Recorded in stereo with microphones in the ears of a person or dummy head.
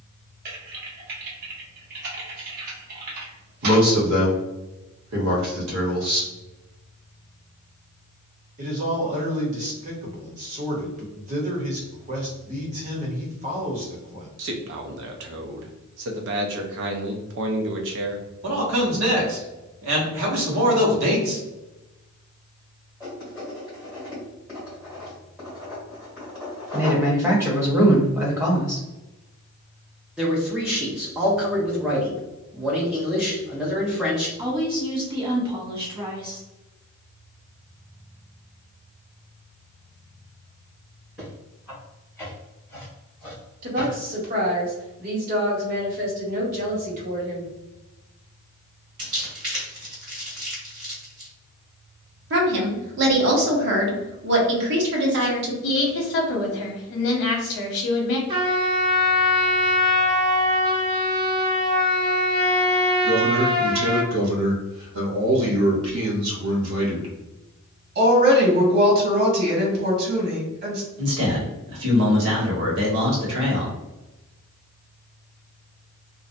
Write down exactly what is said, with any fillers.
Most of them, remarked the turtles. It is all utterly despicable and sordid, but thither his quest leads him, and he follows the quest. Sit down there, Toad, said the Badger kindly, pointing to a chair. What all comes next? And have we some more of those dates? Native manufacture was ruined by the colonists. There were three sheets, all covered with writing, one in English, another in French. Always use the unpolished rice. To Buck's surprise, these dogs manifested no jealousy toward him. From him, Letty also heard what increased her desire to... He ate his supper with her, and then asked her if she would marry... Governor, Lieutenant Governor, and all the Europeans were invited. Already were Gualterotti and Importuni, and... Instead, a few moments afterward, they lost the trail.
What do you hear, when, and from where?
0.5 s typing on a keyboard: 50° right (ahead or behind), 0.9 m
3.6 s a man speaking: 65° right (ahead or behind), 1.1 m
8.6 s a man speaking: 40° right (ahead or behind), 0.8 m
14.4 s a man speaking: 65° right (ahead or behind), 0.5 m
18.4 s a man speaking: 80° right, 1.1 m
23.0 s writing: 5° right (ahead or behind), 1.5 m
26.7 s a man speaking: 15° right (ahead or behind), 0.8 m
30.2 s a man speaking: 5° right (ahead or behind), 0.6 m
34.4 s a woman speaking: 25° right (ahead or behind), 1.1 m
41.2 s footsteps: 5° right (ahead or behind), 1.8 m; by 43.9 s 5° left (ahead or behind), 1.7 m
43.6 s a woman speaking: 45° right (ahead or behind), 1.1 m
49.0 s crumpling: 40° right (ahead or behind), 2.0 m
52.3 s a woman speaking: 60° right (ahead or behind), 1.0 m
55.6 s a woman speaking: 60° left (ahead or behind), 0.8 m
58.3 s a trumpet: 25° right (ahead or behind), 0.5 m
63.0 s a man speaking: 75° right (ahead or behind), 1.3 m
68.0 s a woman speaking: 55° right (ahead or behind), 1.5 m
71.0 s a man speaking: 70° right (ahead or behind), 1.2 m